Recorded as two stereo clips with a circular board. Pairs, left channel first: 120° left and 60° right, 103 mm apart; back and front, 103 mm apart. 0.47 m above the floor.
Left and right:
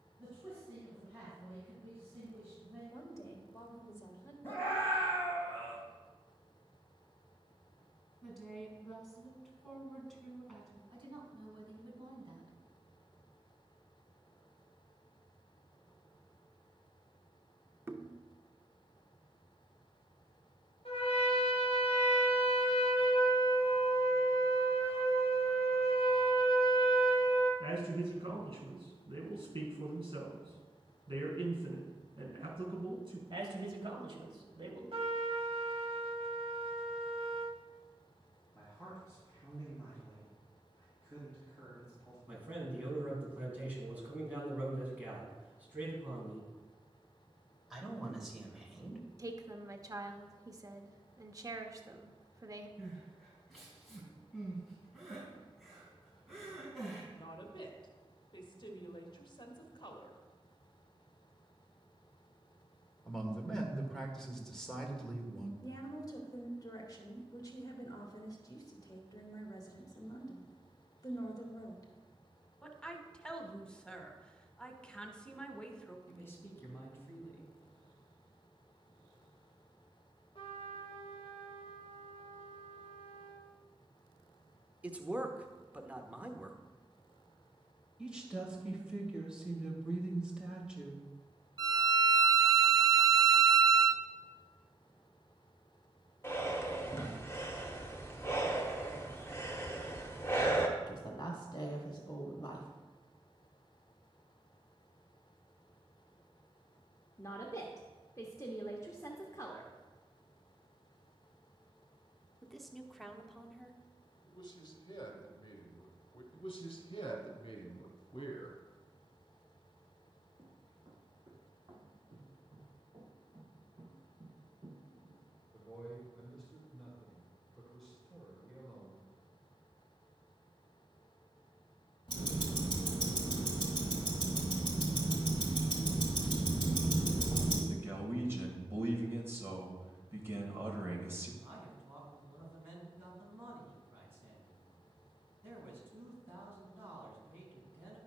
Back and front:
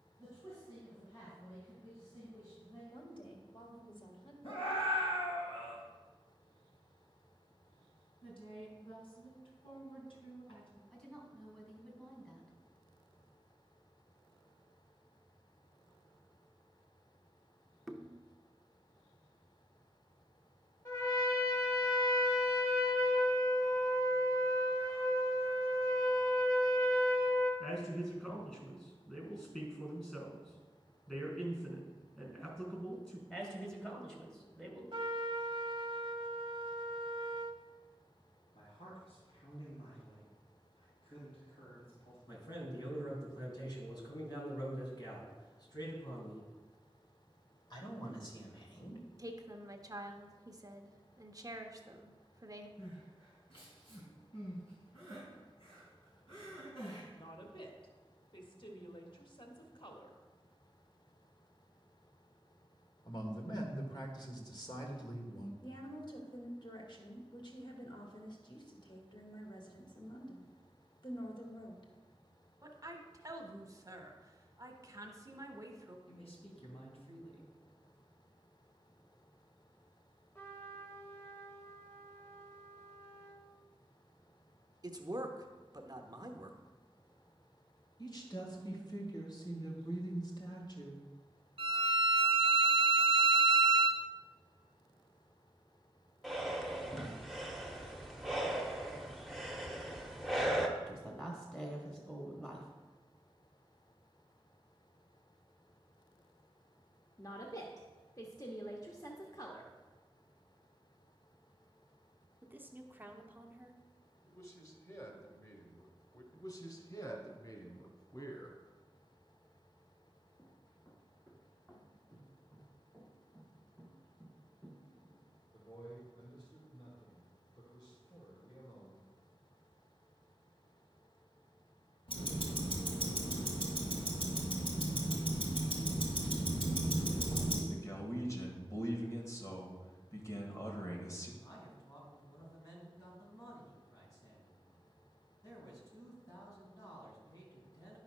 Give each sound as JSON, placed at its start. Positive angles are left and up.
{"t": 0.2, "sound": "a man speaking", "azimuth_deg": -130, "distance_m": 3.5}
{"t": 2.9, "sound": "a woman speaking", "azimuth_deg": 175, "distance_m": 1.8}
{"t": 4.4, "sound": "a scream", "azimuth_deg": -170, "distance_m": 3.5}
{"t": 8.2, "sound": "a woman speaking", "azimuth_deg": -150, "distance_m": 4.5}
{"t": 10.9, "sound": "a woman speaking", "azimuth_deg": -100, "distance_m": 4.0}
{"t": 17.9, "sound": "knocking", "azimuth_deg": -90, "distance_m": 0.6}
{"t": 20.9, "sound": "a trumpet", "azimuth_deg": 130, "distance_m": 1.4}
{"t": 27.6, "sound": "a man speaking", "azimuth_deg": -95, "distance_m": 3.5}
{"t": 33.3, "sound": "a man speaking", "azimuth_deg": -95, "distance_m": 2.5}
{"t": 34.9, "sound": "a trumpet", "azimuth_deg": -35, "distance_m": 0.7}
{"t": 38.5, "sound": "a man speaking", "azimuth_deg": -165, "distance_m": 2.5}
{"t": 42.3, "sound": "a man speaking", "azimuth_deg": -135, "distance_m": 3.5}
{"t": 47.7, "sound": "a man speaking", "azimuth_deg": -150, "distance_m": 2.5}
{"t": 49.2, "sound": "a woman speaking", "azimuth_deg": -25, "distance_m": 0.9}
{"t": 52.8, "sound": "crying", "azimuth_deg": -150, "distance_m": 4.5}
{"t": 57.1, "sound": "a woman speaking", "azimuth_deg": 155, "distance_m": 1.5}
{"t": 63.0, "sound": "a man speaking", "azimuth_deg": -160, "distance_m": 1.6}
{"t": 65.6, "sound": "a woman speaking", "azimuth_deg": 160, "distance_m": 1.7}
{"t": 72.6, "sound": "a woman speaking", "azimuth_deg": 40, "distance_m": 1.1}
{"t": 76.1, "sound": "a man speaking", "azimuth_deg": -175, "distance_m": 3.0}
{"t": 80.3, "sound": "a trumpet", "azimuth_deg": 120, "distance_m": 1.1}
{"t": 84.8, "sound": "a man speaking", "azimuth_deg": 10, "distance_m": 0.9}
{"t": 88.0, "sound": "a woman speaking", "azimuth_deg": -140, "distance_m": 2.0}
{"t": 91.6, "sound": "a violin", "azimuth_deg": -15, "distance_m": 0.8}
{"t": 96.2, "sound": "breathing", "azimuth_deg": 90, "distance_m": 1.1}
{"t": 100.8, "sound": "a woman speaking", "azimuth_deg": 110, "distance_m": 1.2}
{"t": 107.2, "sound": "a woman speaking", "azimuth_deg": 155, "distance_m": 0.9}
{"t": 112.4, "sound": "a woman speaking", "azimuth_deg": 35, "distance_m": 0.8}
{"t": 114.2, "sound": "a man speaking", "azimuth_deg": 135, "distance_m": 1.5}
{"t": 116.3, "sound": "a man speaking", "azimuth_deg": 135, "distance_m": 1.8}
{"t": 120.4, "sound": "footsteps", "azimuth_deg": -115, "distance_m": 2.0}
{"t": 125.5, "sound": "a man speaking", "azimuth_deg": -155, "distance_m": 2.0}
{"t": 132.1, "sound": "ticking", "azimuth_deg": 160, "distance_m": 2.0}
{"t": 137.7, "sound": "a man speaking", "azimuth_deg": -125, "distance_m": 2.0}
{"t": 141.4, "sound": "a man speaking", "azimuth_deg": -130, "distance_m": 3.5}